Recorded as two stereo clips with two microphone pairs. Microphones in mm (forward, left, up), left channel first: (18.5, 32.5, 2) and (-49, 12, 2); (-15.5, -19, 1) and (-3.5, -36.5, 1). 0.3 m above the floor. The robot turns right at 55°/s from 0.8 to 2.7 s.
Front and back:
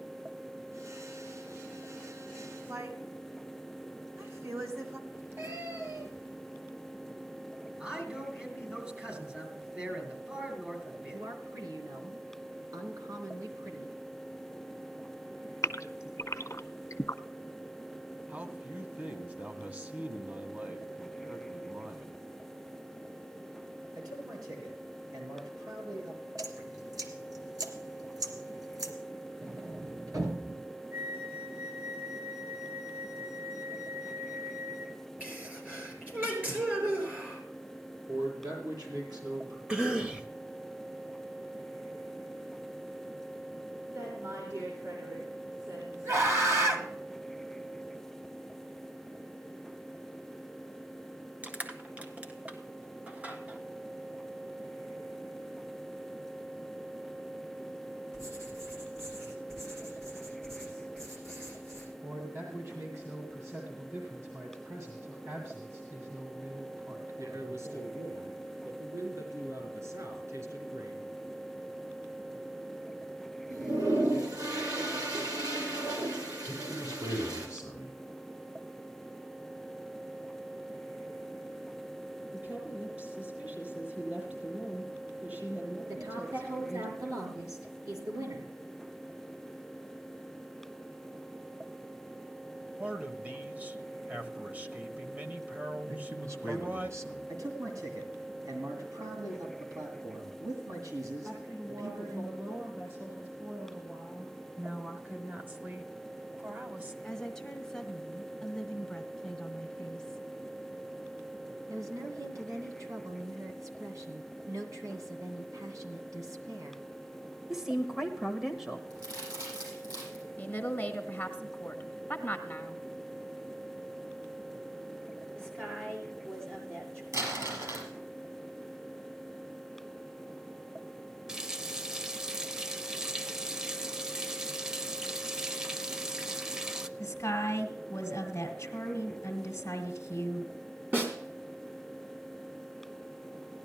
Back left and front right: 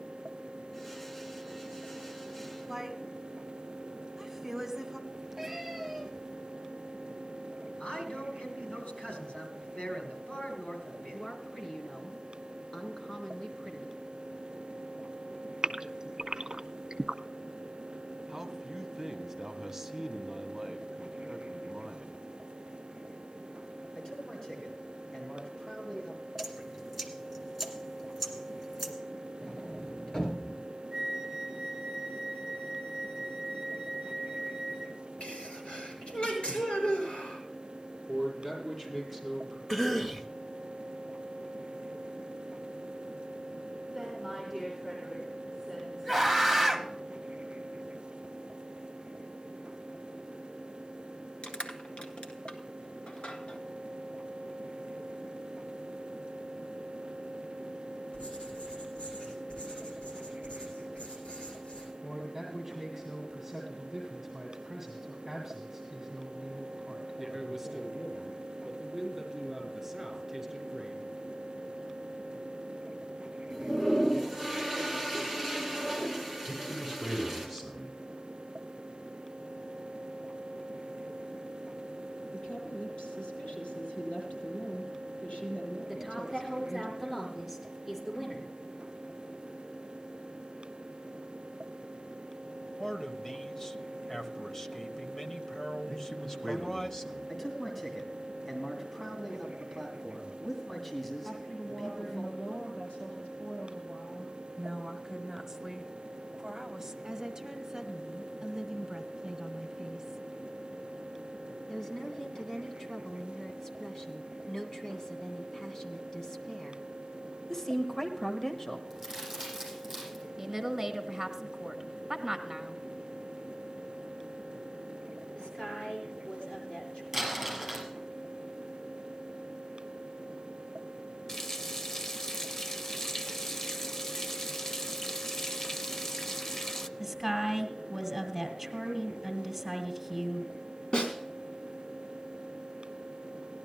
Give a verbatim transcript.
Like, I feel as if I'm... I don't envy those cousins up there in the far north of me. You are pretty, you know. Uncommonly pretty. How few things thou hast seen in thy life compared with mine. I took my ticket and marched proudly up. Or that which makes no purpose. Then, my dear Frederick says, or that which makes no perceptible difference by its presence or absence is no real part. The air was still warm, but the wind that blew out of the south tasted of rain. Six years later, son. The Captain looked suspicious as he left the room, but she had the top that holds out the longest is the winner. Part of these, after escaping many perils, arrived. I took my ticket and marched proudly up the platform with my cheeses. After the water in the lower vessel was boiled a while. No, I could not sleep, for I was. As I turned suddenly, a living breath played on my face. There was no hint of any trouble in her expression, no trace of any passionate despair. This seemed quite providential. A little later, perhaps in court, but not now. The sky was of that choice. The sky was of that charming, undecided hue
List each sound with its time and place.
2.7 s a woman speaking: 140° right, 3 m; by 5.0 s 135° right, 3 m
5.1 s a cat meowing: 125° right, 3.5 m
7.8 s a man speaking: 125° left, 5 m
11.1 s a woman speaking: straight behind, 3 m
15.6 s a gasp: 15° right, 0.6 m
18.3 s a man speaking: 115° right, 2.5 m
23.9 s a man speaking: straight behind, 6.5 m
26.4 s dripping: 150° right, 2.5 m
29.4 s a sliding door: 175° left, 2.5 m
30.9 s a flute: 120° right, 1.4 m
35.2 s a sneeze: 135° left, 6.5 m
38.1 s a man speaking: 160° right, 7 m
39.7 s a cough: 165° left, 1.1 m
43.9 s a woman speaking: 145° right, 4 m
46.0 s a scream: 150° right, 2 m
51.4 s crushing: 130° left, 1.3 m
58.1 s writing: 150° left, 9.5 m
62.0 s a man speaking: 135° right, 2.5 m
67.2 s a man speaking: 130° right, 5 m
73.5 s a toilet flushing: 155° right, 4.5 m
76.5 s a man speaking: 160° right, 8.5 m
82.3 s a woman speaking: 130° left, 8 m
85.9 s a woman speaking: 150° right, 4.5 m
92.8 s a man speaking: 160° left, 1.1 m
95.9 s a man speaking: straight behind, 1.9 m
97.3 s a man speaking: 160° right, 2.5 m
101.2 s a woman speaking: 140° left, 9 m
104.6 s a woman speaking: 115° right, 1.6 m
107.0 s a woman speaking: 65° right, 1.4 m
111.7 s a woman speaking: straight behind, 2.5 m
117.5 s a woman speaking: 130° left, 1.1 m
118.9 s a crack: 150° right, 7.5 m
120.4 s a woman speaking: 20° right, 1.4 m
125.3 s a woman speaking: 145° left, 6 m
127.1 s crumpling: 135° right, 5.5 m
131.3 s a running tap: 135° left, 0.6 m
137.0 s a woman speaking: 30° left, 1.7 m
140.9 s a snare drum: 140° left, 3 m